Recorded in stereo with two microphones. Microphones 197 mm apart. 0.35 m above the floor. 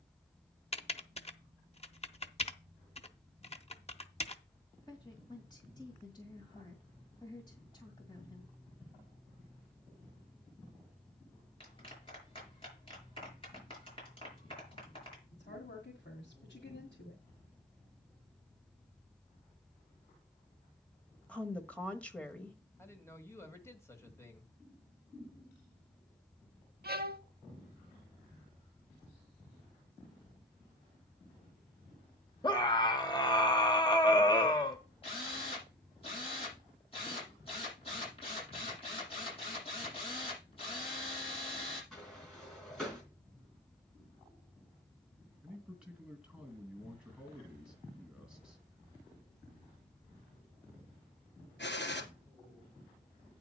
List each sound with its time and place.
0.7 s typing on a keyboard: 35° left (ahead or behind), 0.9 m
4.8 s a woman speaking: 25° left (ahead or behind), 2 m
11.6 s a clap: 30° left (ahead or behind), 6.5 m
15.3 s a woman speaking: 65° left (ahead or behind), 2.5 m
21.3 s a woman speaking: 5° left (ahead or behind), 1.4 m
22.8 s a man speaking: 15° left (ahead or behind), 2.0 m
26.8 s a violin: 60° right (ahead or behind), 0.6 m
32.4 s a scream: 25° left (ahead or behind), 1.1 m
35.0 s a drill: 30° left (ahead or behind), 6.5 m
41.9 s a sliding door: 5° left (ahead or behind), 4 m
45.4 s a man speaking: 5° right (ahead or behind), 3 m
51.6 s a gunshot: 75° left (ahead or behind), 2 m